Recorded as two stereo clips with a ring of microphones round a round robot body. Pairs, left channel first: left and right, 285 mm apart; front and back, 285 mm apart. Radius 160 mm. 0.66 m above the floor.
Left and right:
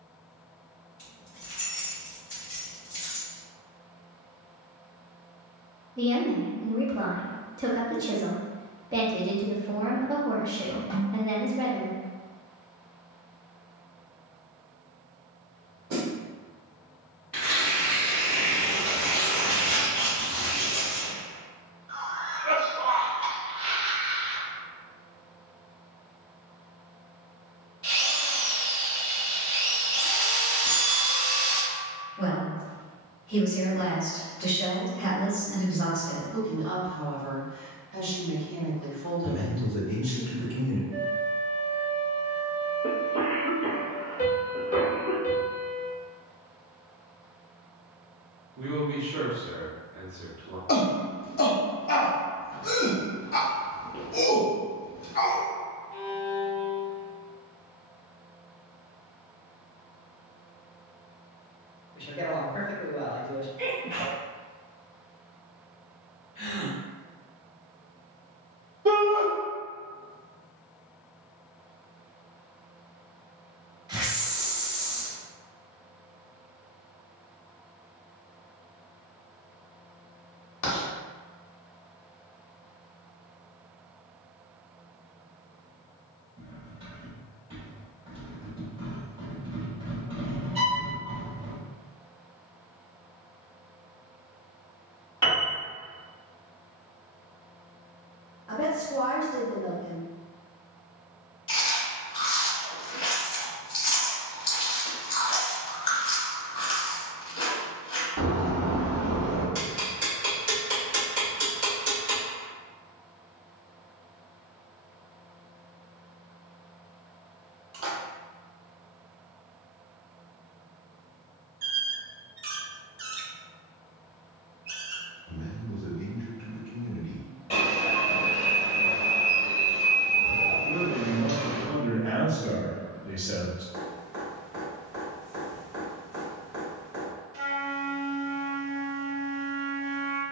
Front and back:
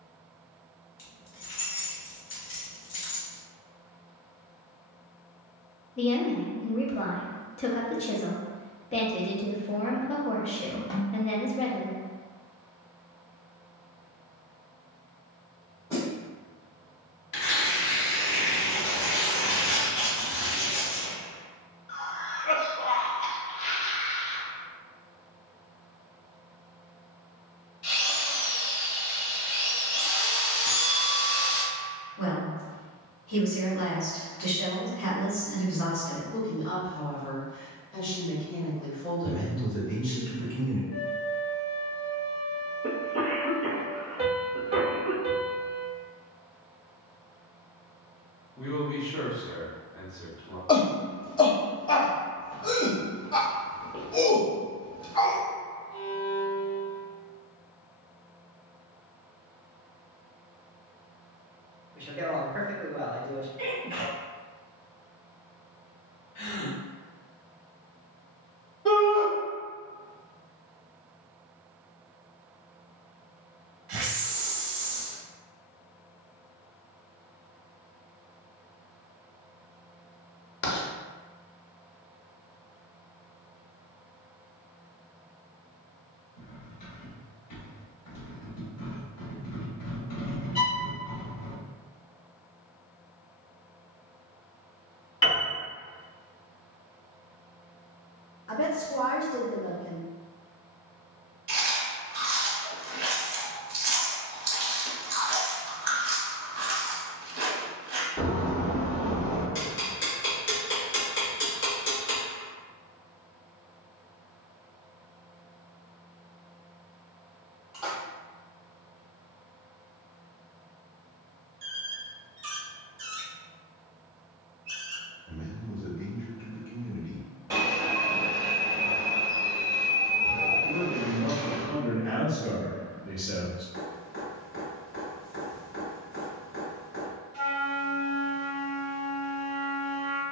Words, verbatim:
The enemy, in reply, took up the chisel, bent it into the form of a horseshoe, and then as readily Well, he was here at last, disheveled, hatless, and exhausted. Looking up, however, as she mechanically folded it. Door voor diensten te beginnen. We will be sure, sir, answered Plum. Oh, oh, ah, uh, ah, oh, oh. We shall get along perfectly well. I do it. I bet Squires did the milking. A man was a danger to the community. Gregory must have plundered Ansgar, they said.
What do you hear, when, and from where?
1.0 s keys jangling: 25° left, 1.0 m
6.0 s a woman speaking: 30° right, 0.6 m
10.9 s a snare drum: 50° left, 0.8 m
15.9 s a snare drum: 80° right, 1.1 m
17.3 s tearing paper: 5° left, 1.0 m
21.9 s a cough: 35° right, 0.6 m
27.8 s a drill: 20° right, 1.5 m
30.6 s a bell: 15° right, 0.7 m
32.2 s a woman speaking: 15° left, 1.5 m
36.3 s a woman speaking: 70° right, 1.1 m
39.2 s a man speaking: 45° right, 1.5 m
40.9 s a flute: straight ahead, 1.4 m
42.8 s a cough: 140° right, 0.9 m
44.2 s a piano: 125° left, 0.8 m
48.6 s a man speaking: 90° right, 0.8 m
50.7 s a shout: 65° left, 1.0 m
55.9 s a violin: 30° right, 1.5 m
62.0 s a man speaking: 110° left, 1.0 m
63.6 s a sneeze: 55° right, 1.8 m
66.3 s a gasp: 20° left, 0.9 m
68.8 s a shout: 60° right, 1.1 m
73.9 s a hiss: 165° right, 0.6 m
80.6 s writing: 55° left, 0.6 m
86.4 s cutlery clinking: 15° right, 1.3 m
90.5 s a violin: 25° right, 1.2 m
95.2 s a piano: 10° left, 1.7 m
98.5 s a woman speaking: 5° right, 0.7 m
101.5 s chewing: 150° left, 0.6 m
108.2 s a door slam: 75° right, 0.9 m
109.5 s ticking: 35° right, 1.2 m
117.7 s a splash: 95° right, 0.7 m
121.6 s a squeak: 150° right, 0.5 m
125.3 s a man speaking: 70° left, 1.0 m
127.5 s an alarm: 120° left, 1.0 m
130.6 s a man speaking: 95° right, 0.6 m
133.7 s dripping: 55° right, 1.5 m
137.3 s a flute: 135° right, 0.8 m